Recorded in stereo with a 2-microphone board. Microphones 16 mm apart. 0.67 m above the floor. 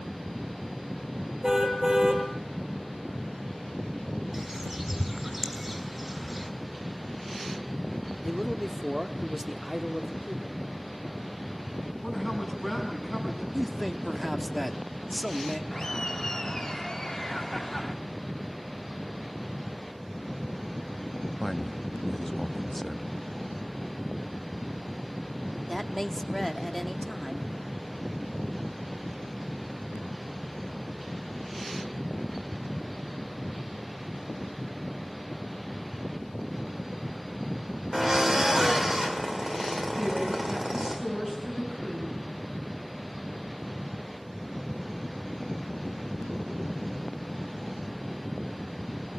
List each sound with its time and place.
1.4 s a car horn: 65° right (ahead or behind), 6.5 m
4.3 s a bird: 20° right (ahead or behind), 3.5 m
8.2 s a man speaking: 35° right (ahead or behind), 1.2 m
12.0 s a man speaking: 5° left (ahead or behind), 7 m
13.5 s a man speaking: 10° right (ahead or behind), 1.2 m
15.7 s laughter: 45° left (ahead or behind), 1.2 m
21.4 s a man speaking: 30° left (ahead or behind), 0.5 m
25.7 s a woman speaking: 30° left (ahead or behind), 1.1 m
37.9 s a drill: 50° right (ahead or behind), 2.5 m
40.0 s a woman speaking: 60° right (ahead or behind), 9 m